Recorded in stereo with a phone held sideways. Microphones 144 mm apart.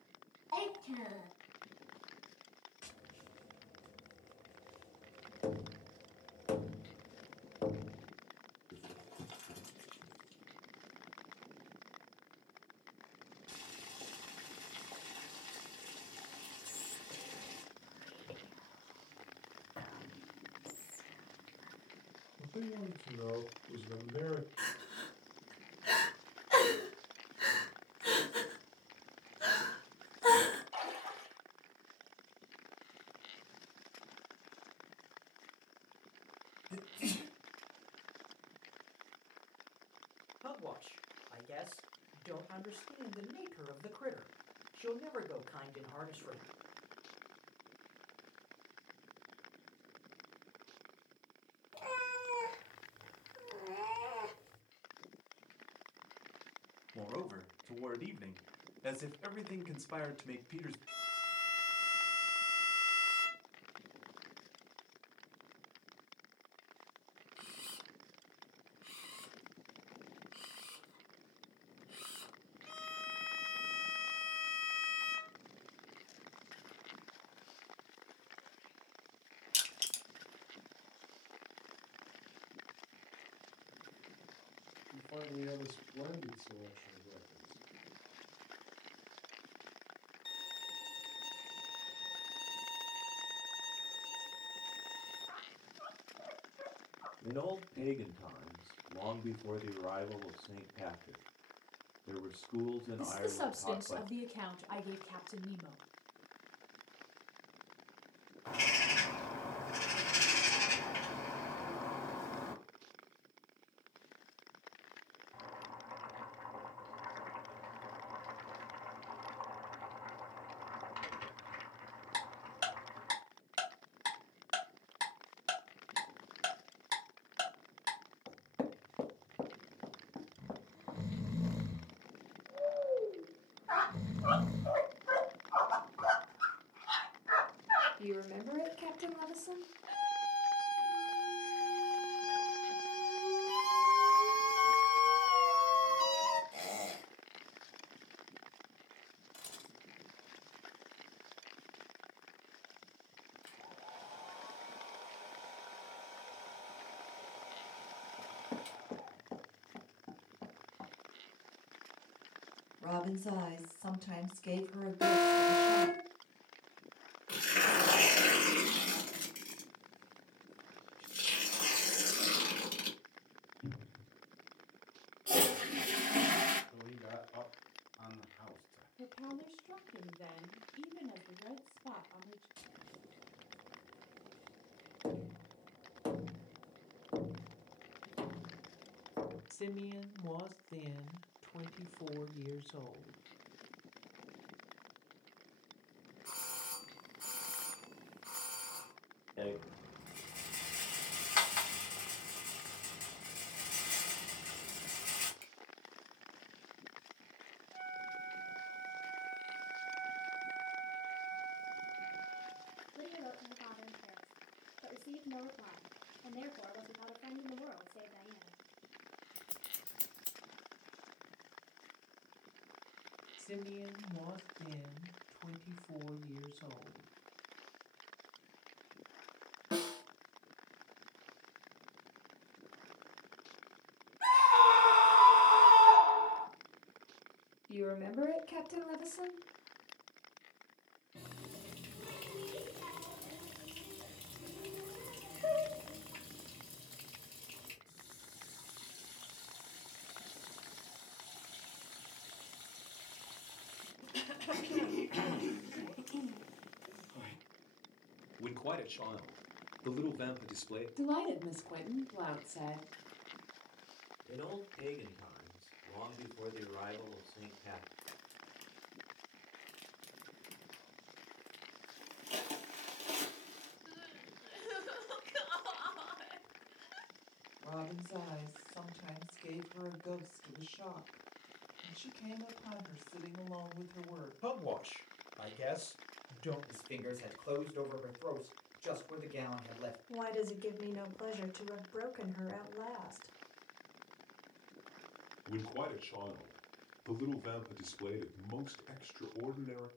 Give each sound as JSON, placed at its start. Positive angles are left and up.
{"t": 0.5, "sound": "a child speaking", "side_deg": -30, "distance_m": 1.7}
{"t": 2.8, "sound": "tapping", "side_deg": 65, "distance_m": 1.1}
{"t": 8.7, "sound": "crumpling", "side_deg": 50, "distance_m": 1.4}
{"t": 13.5, "sound": "boiling", "side_deg": -30, "distance_m": 1.0}
{"t": 16.6, "sound": "whispering", "side_deg": 35, "distance_m": 1.1}
{"t": 22.4, "sound": "a man speaking", "side_deg": 50, "distance_m": 1.5}
{"t": 24.6, "sound": "crying", "side_deg": 40, "distance_m": 1.0}
{"t": 30.7, "sound": "a splash", "side_deg": -50, "distance_m": 1.3}
{"t": 36.7, "sound": "a sneeze", "side_deg": 70, "distance_m": 1.8}
{"t": 40.4, "sound": "a man speaking", "side_deg": -10, "distance_m": 1.1}
{"t": 51.7, "sound": "a cat meowing", "side_deg": -40, "distance_m": 0.8}
{"t": 56.9, "sound": "a man speaking", "side_deg": 0, "distance_m": 1.1}
{"t": 60.9, "sound": "a violin", "side_deg": 30, "distance_m": 0.9}
{"t": 67.3, "sound": "a camera shutter", "side_deg": -20, "distance_m": 1.9}
{"t": 72.7, "sound": "a violin", "side_deg": 5, "distance_m": 1.2}
{"t": 79.5, "sound": "crushing", "side_deg": -55, "distance_m": 0.7}
{"t": 84.9, "sound": "a man speaking", "side_deg": 65, "distance_m": 1.6}
{"t": 90.2, "sound": "a violin", "side_deg": 35, "distance_m": 0.9}
{"t": 95.3, "sound": "a squeak", "side_deg": 15, "distance_m": 0.5}
{"t": 97.2, "sound": "a man speaking", "side_deg": 35, "distance_m": 0.8}
{"t": 103.0, "sound": "a woman speaking", "side_deg": -25, "distance_m": 0.8}
{"t": 108.5, "sound": "a bird", "side_deg": 20, "distance_m": 0.9}
{"t": 115.3, "sound": "boiling", "side_deg": -20, "distance_m": 1.8}
{"t": 122.1, "sound": "ticking", "side_deg": -30, "distance_m": 1.3}
{"t": 128.3, "sound": "knocking", "side_deg": 30, "distance_m": 0.9}
{"t": 130.4, "sound": "snoring", "side_deg": -25, "distance_m": 0.5}
{"t": 133.7, "sound": "a squeak", "side_deg": 30, "distance_m": 1.3}
{"t": 138.0, "sound": "a woman speaking", "side_deg": -55, "distance_m": 0.8}
{"t": 139.9, "sound": "a scream", "side_deg": 75, "distance_m": 1.7}
{"t": 146.5, "sound": "a squeak", "side_deg": -40, "distance_m": 1.0}
{"t": 149.3, "sound": "a camera shutter", "side_deg": 55, "distance_m": 1.7}
{"t": 153.4, "sound": "a hair dryer", "side_deg": -55, "distance_m": 1.3}
{"t": 158.2, "sound": "knocking", "side_deg": 25, "distance_m": 1.3}
{"t": 162.8, "sound": "a woman speaking", "side_deg": 75, "distance_m": 1.8}
{"t": 165.0, "sound": "an alarm", "side_deg": -30, "distance_m": 0.9}
{"t": 167.3, "sound": "tearing paper", "side_deg": 75, "distance_m": 1.8}
{"t": 173.6, "sound": "a cupboard door", "side_deg": 20, "distance_m": 1.1}
{"t": 175.3, "sound": "a toilet flushing", "side_deg": -70, "distance_m": 0.5}
{"t": 176.7, "sound": "a man speaking", "side_deg": 70, "distance_m": 1.7}
{"t": 179.0, "sound": "a woman speaking", "side_deg": 45, "distance_m": 0.8}
{"t": 182.6, "sound": "tapping", "side_deg": -35, "distance_m": 0.8}
{"t": 189.5, "sound": "a woman speaking", "side_deg": 50, "distance_m": 0.5}
{"t": 196.2, "sound": "a doorbell", "side_deg": 70, "distance_m": 1.9}
{"t": 199.4, "sound": "a rattle", "side_deg": 65, "distance_m": 0.9}
{"t": 205.4, "sound": "a finger snap", "side_deg": -50, "distance_m": 0.7}
{"t": 207.7, "sound": "a flute", "side_deg": -40, "distance_m": 1.5}
{"t": 213.0, "sound": "a woman speaking", "side_deg": 60, "distance_m": 0.6}
{"t": 219.3, "sound": "scissors", "side_deg": -40, "distance_m": 1.6}
{"t": 223.4, "sound": "a woman speaking", "side_deg": 65, "distance_m": 1.6}
{"t": 229.7, "sound": "a snare drum", "side_deg": -30, "distance_m": 0.5}
{"t": 234.2, "sound": "a scream", "side_deg": -75, "distance_m": 0.9}
{"t": 237.7, "sound": "a woman speaking", "side_deg": 65, "distance_m": 1.0}
{"t": 241.2, "sound": "a running tap", "side_deg": -40, "distance_m": 1.0}
{"t": 247.9, "sound": "a running tap", "side_deg": -30, "distance_m": 1.7}
{"t": 254.0, "sound": "throat clearing", "side_deg": 55, "distance_m": 0.6}
{"t": 258.4, "sound": "a man speaking", "side_deg": 85, "distance_m": 0.6}
{"t": 261.0, "sound": "a woman speaking", "side_deg": 45, "distance_m": 0.9}
{"t": 264.2, "sound": "a man speaking", "side_deg": 80, "distance_m": 1.3}
{"t": 268.0, "sound": "a crack", "side_deg": -55, "distance_m": 0.6}
{"t": 273.9, "sound": "crying", "side_deg": 5, "distance_m": 0.9}
{"t": 277.6, "sound": "a woman speaking", "side_deg": 65, "distance_m": 1.5}
{"t": 284.4, "sound": "a man speaking", "side_deg": 50, "distance_m": 0.9}
{"t": 286.7, "sound": "a man speaking", "side_deg": -60, "distance_m": 1.3}
{"t": 290.1, "sound": "a woman speaking", "side_deg": 15, "distance_m": 1.0}
{"t": 295.5, "sound": "a man speaking", "side_deg": 80, "distance_m": 1.6}